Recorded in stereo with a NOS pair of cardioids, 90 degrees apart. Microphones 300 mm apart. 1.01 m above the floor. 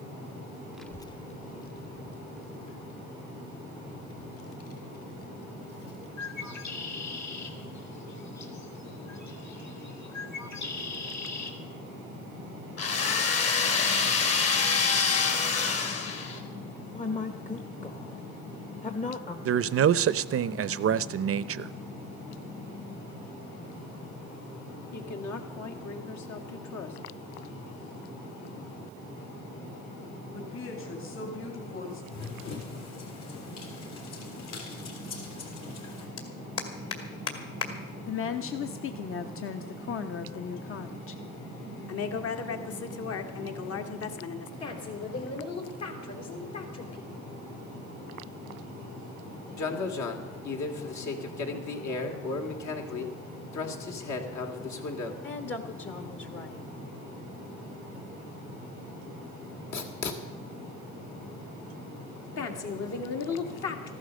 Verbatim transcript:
My good God, have not I... There is no such thing as rest in nature. He cannot quite bring herself to trust. But Beatrice, so beautiful and The man she was speaking of turned the corner of the new cottage. I may go rather recklessly to work and make a large investment in this. Fancy living in the middle of factories and factory people. Jean Valjean, either for the sake of getting the air or mechanically, thrust his head out of this window. And Uncle John was right. Fancy living in the middle of factories.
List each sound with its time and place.
0.7 s a child speaking: 5° right, 0.5 m; by 6.1 s 50° left, 4.5 m
6.2 s a bird: 60° left, 2.5 m
12.8 s a drill: 55° left, 3 m
16.9 s a woman speaking: 25° left, 1.1 m
19.4 s a man speaking: 50° right, 0.7 m
24.9 s a woman speaking: 65° left, 2.5 m
30.3 s a woman speaking: 45° left, 2.5 m
32.1 s running footsteps: 65° left, 3.5 m
36.2 s a clap: 50° left, 2.5 m
38.1 s a woman speaking: 45° left, 1.1 m
41.9 s a woman speaking: 55° left, 1.9 m
44.6 s a woman speaking: 65° left, 3.5 m
49.6 s a man speaking: 65° left, 2.5 m
55.2 s a woman speaking: 40° left, 1.5 m
59.7 s writing: 60° left, 2 m
62.4 s a woman speaking: 60° left, 2.5 m